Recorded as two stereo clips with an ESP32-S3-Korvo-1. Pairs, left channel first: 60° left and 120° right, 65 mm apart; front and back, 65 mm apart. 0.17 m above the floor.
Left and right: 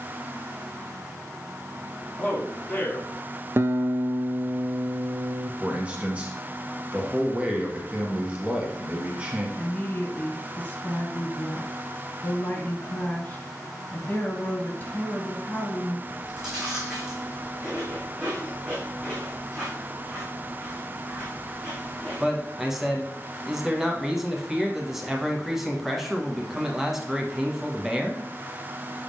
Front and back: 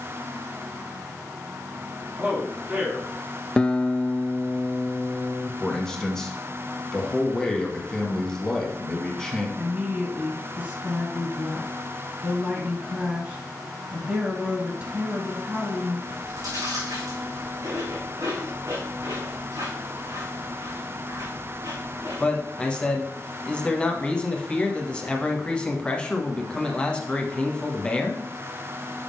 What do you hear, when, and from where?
2.2 s a man speaking: 125° left, 2 m
3.6 s a guitar: 75° right, 0.5 m
5.6 s a man speaking: 70° right, 1.6 m
9.6 s a woman speaking: 120° left, 2.5 m
16.1 s chewing: 160° left, 4 m
22.2 s a man speaking: 45° right, 1.1 m